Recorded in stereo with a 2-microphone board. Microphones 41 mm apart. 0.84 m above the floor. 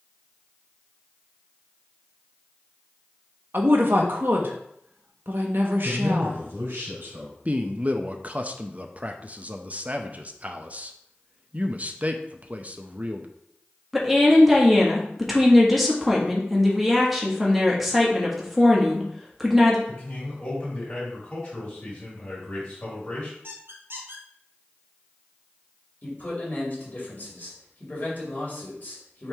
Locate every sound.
3.5 s a woman speaking: 55° right (ahead or behind), 0.9 m
5.8 s a man speaking: 65° right (ahead or behind), 2.5 m
7.5 s a man speaking: 35° right (ahead or behind), 0.6 m
13.9 s a woman speaking: centre (ahead or behind), 1.4 m
19.9 s a man speaking: 25° left (ahead or behind), 3.5 m
23.4 s a squeak: 65° right (ahead or behind), 1.8 m
26.0 s a man speaking: 40° left (ahead or behind), 3 m